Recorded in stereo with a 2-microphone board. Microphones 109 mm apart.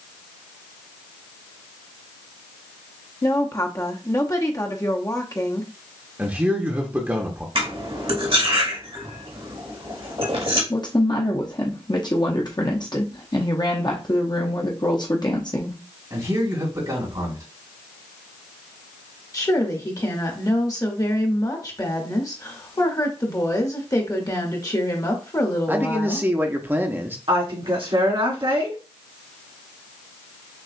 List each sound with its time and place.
3.2 s a woman speaking: 30° left (ahead or behind), 0.8 m
6.2 s a man speaking: 15° right (ahead or behind), 0.8 m
7.5 s cutlery clinking: 60° right (ahead or behind), 1.8 m
10.7 s a woman speaking: 40° left (ahead or behind), 0.8 m
16.1 s a man speaking: 45° right (ahead or behind), 2 m
19.3 s a woman speaking: 35° left (ahead or behind), 1.2 m
25.7 s a man speaking: 20° right (ahead or behind), 0.6 m
27.3 s a woman speaking: 55° right (ahead or behind), 2 m